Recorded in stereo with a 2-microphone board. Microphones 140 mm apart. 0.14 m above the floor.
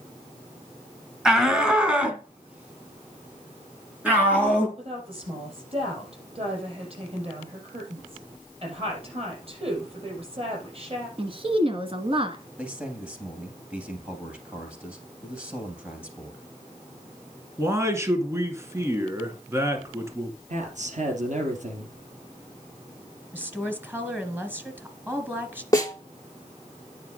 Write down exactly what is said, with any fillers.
Ah! Ow! Without the smallest doubt, Diva had taken down her curtains. At high time, too, for they were sadly shabby. And he knows a lot. They sang this morning, these impoverished choristers, with a solemn transport. Why should we fear that which will... Hats, heads, and everything. Restores color and luster to all black sh...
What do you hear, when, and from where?
1.2 s a shout: 5° right (ahead or behind), 1.8 m; by 4.7 s 10° right (ahead or behind), 2.5 m
4.8 s a woman speaking: 45° right (ahead or behind), 4.5 m
11.2 s a woman speaking: 40° right (ahead or behind), 1.3 m
12.6 s a man speaking: 10° right (ahead or behind), 3 m
17.6 s a man speaking: 20° right (ahead or behind), 2 m
20.5 s a man speaking: 60° right (ahead or behind), 2.5 m
23.3 s a woman speaking: 15° right (ahead or behind), 1.7 m
25.7 s a snare drum: 25° left (ahead or behind), 1.8 m